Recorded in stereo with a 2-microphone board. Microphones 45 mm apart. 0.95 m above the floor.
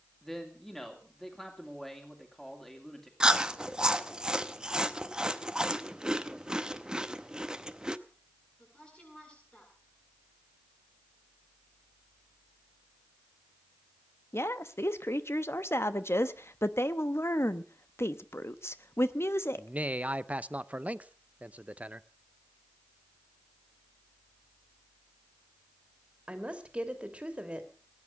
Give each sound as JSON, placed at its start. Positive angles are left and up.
{"t": 0.2, "sound": "a man speaking", "side_deg": 5, "distance_m": 3.0}
{"t": 3.2, "sound": "chewing", "side_deg": -20, "distance_m": 0.8}
{"t": 8.6, "sound": "a woman speaking", "side_deg": 25, "distance_m": 8.0}
{"t": 14.3, "sound": "a woman speaking", "side_deg": 70, "distance_m": 0.9}
{"t": 19.6, "sound": "a man speaking", "side_deg": -30, "distance_m": 0.6}
{"t": 26.3, "sound": "a woman speaking", "side_deg": -30, "distance_m": 2.5}